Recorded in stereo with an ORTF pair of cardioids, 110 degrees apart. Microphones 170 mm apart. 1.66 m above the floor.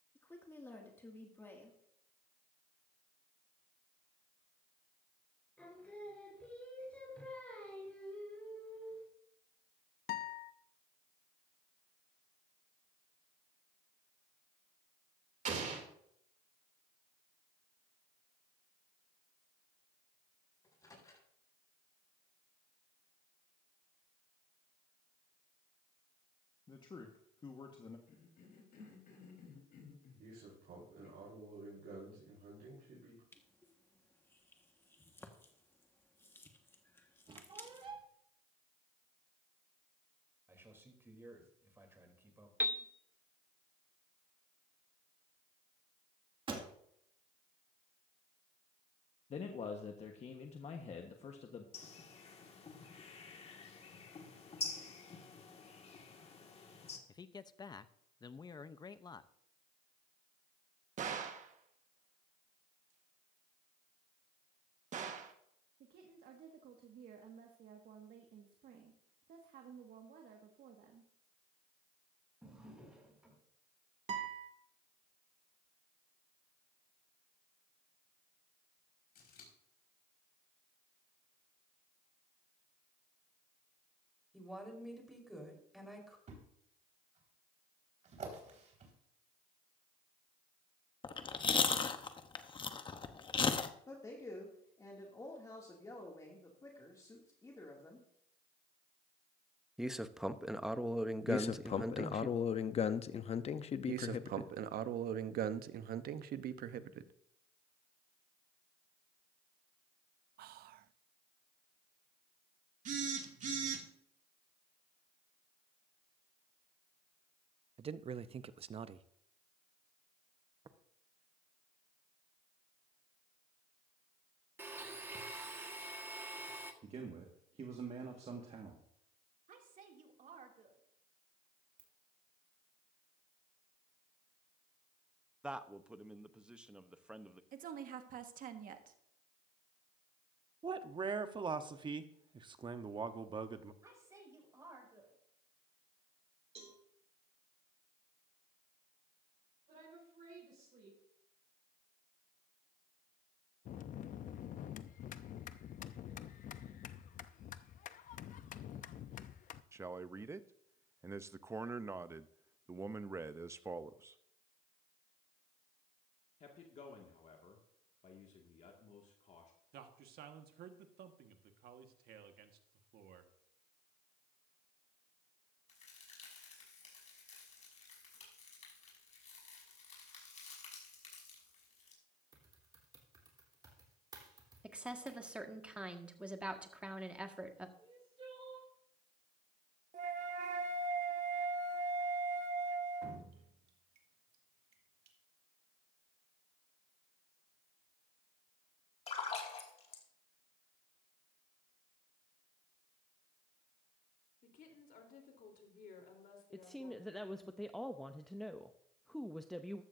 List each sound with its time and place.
0.1 s a woman speaking: 15° left, 2 m
5.6 s singing: 10° left, 5.5 m
10.1 s a guitar: 65° left, 1.0 m
15.4 s an explosion: 45° right, 3 m
20.6 s a microwave: 20° left, 8 m
26.7 s a man speaking: 30° left, 1.4 m
28.1 s a cough: 60° left, 4 m
30.2 s a man speaking: 60° right, 5 m
33.3 s crushing: 15° left, 1.5 m
37.3 s a squeak: 30° right, 1.8 m
40.5 s a man speaking: 15° right, 3.5 m
42.6 s a piano: 10° right, 0.9 m
46.5 s a pop: 30° right, 2 m
49.3 s a man speaking: 40° left, 1.2 m
51.7 s a bird: 35° left, 2.0 m
57.1 s a man speaking: 25° left, 0.7 m
61.0 s a gunshot: 50° right, 1.4 m
65.8 s a woman speaking: 65° right, 1.8 m
72.4 s a drawer: 5° right, 5 m
74.1 s a guitar: 45° right, 2 m
79.2 s scissors: 60° left, 5 m
84.3 s a woman speaking: straight ahead, 4.5 m
86.3 s a thud: 45° right, 4 m
91.0 s chewing: 30° left, 1.0 m
93.9 s a man speaking: 20° left, 2.5 m
99.8 s a man speaking: straight ahead, 0.8 m
101.3 s a man speaking: 40° left, 0.8 m
103.9 s a man speaking: 65° right, 0.9 m
110.4 s whispering: 65° right, 0.5 m
112.8 s a phone buzzing: 50° right, 2.5 m
117.8 s a man speaking: 35° right, 0.6 m
120.7 s tapping: 25° right, 1.0 m
124.6 s a blender: 15° right, 1.6 m
126.8 s a man speaking: 40° right, 1.7 m
129.5 s a woman speaking: 50° right, 2.5 m
131.8 s a ringtone: 50° right, 4 m
135.4 s a man speaking: 5° right, 0.9 m
137.5 s a woman speaking: 55° right, 1.5 m
140.6 s a man speaking: 30° right, 1.0 m
143.8 s a woman speaking: 20° right, 6.5 m
146.6 s a cowbell: 40° right, 7.5 m
149.7 s a woman speaking: 50° right, 6.5 m
153.7 s a bell: 50° left, 0.6 m
159.7 s a man speaking: 15° right, 0.6 m
166.4 s a man speaking: 45° left, 2 m
169.7 s a man speaking: 70° right, 1.6 m
175.7 s a crack: 45° left, 5.5 m
182.3 s typing on a keyboard: 25° right, 3.5 m
184.6 s a woman speaking: 5° right, 1.7 m
187.8 s crying: 30° right, 4 m
189.9 s a flute: 50° right, 1.2 m
193.0 s dripping: 70° right, 2.5 m
199.1 s a splash: 40° left, 2.5 m
204.4 s a woman speaking: 60° left, 3.5 m
206.5 s a woman speaking: straight ahead, 0.6 m